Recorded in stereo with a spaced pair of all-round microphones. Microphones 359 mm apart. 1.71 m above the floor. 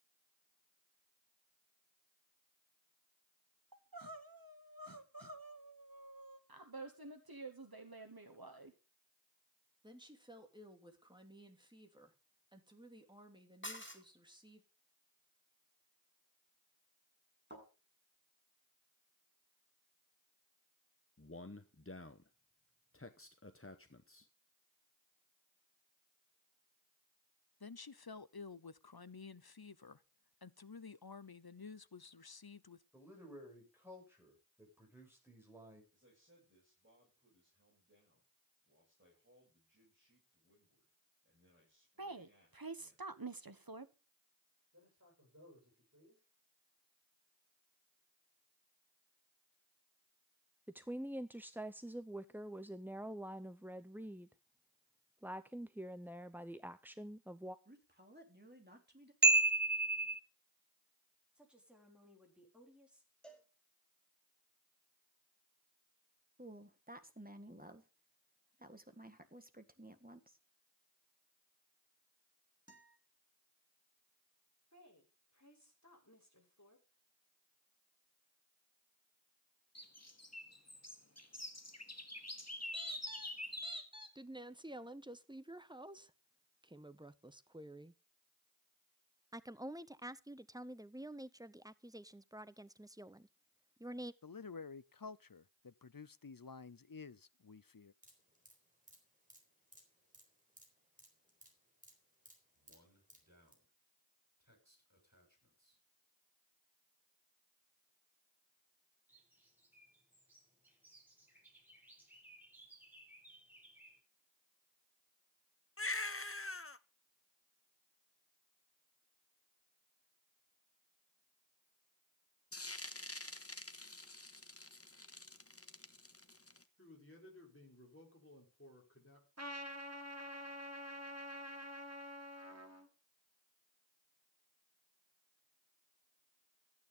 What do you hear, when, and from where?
3.7 s crying: 70° right (ahead or behind), 1.6 m
6.5 s a woman speaking: 80° right, 1.3 m
9.8 s a woman speaking: 10° right (ahead or behind), 2.5 m
13.6 s dishes clattering: 30° left (ahead or behind), 2.0 m
17.5 s a thud: 30° right (ahead or behind), 9 m
21.2 s a man speaking: 35° left (ahead or behind), 0.8 m
27.6 s a woman speaking: 85° left, 0.7 m
32.9 s a man speaking: 5° right (ahead or behind), 7.5 m
35.9 s a man speaking: 30° right (ahead or behind), 8 m
42.0 s a woman speaking: 70° right (ahead or behind), 1.1 m
44.7 s a man speaking: 45° right (ahead or behind), 8 m
50.7 s a woman speaking: 5° right (ahead or behind), 0.6 m
57.6 s a woman speaking: 25° right (ahead or behind), 3 m
59.2 s a chime: 30° right (ahead or behind), 0.5 m
61.4 s a woman speaking: 5° right (ahead or behind), 4 m
63.2 s a cowbell: centre (ahead or behind), 4.5 m
66.4 s a woman speaking: 25° right (ahead or behind), 1.6 m
72.7 s a guitar: 40° right (ahead or behind), 2.5 m
74.7 s a woman speaking: 50° left (ahead or behind), 6 m
79.8 s a bird: 45° left (ahead or behind), 1.4 m
82.7 s a squeak: 15° right (ahead or behind), 2 m
84.2 s a woman speaking: 15° right (ahead or behind), 0.7 m
89.3 s a woman speaking: 10° right (ahead or behind), 0.6 m
94.2 s a man speaking: 65° left (ahead or behind), 0.6 m
98.0 s dripping: 20° right (ahead or behind), 4 m
102.5 s a man speaking: 50° right (ahead or behind), 7.5 m
109.1 s a bird: 5° right (ahead or behind), 9.5 m
115.8 s a baby crying: 35° left (ahead or behind), 0.8 m
122.5 s frying: 40° left (ahead or behind), 0.9 m
126.8 s a man speaking: 35° left (ahead or behind), 4.5 m
129.4 s a trumpet: 45° right (ahead or behind), 1.9 m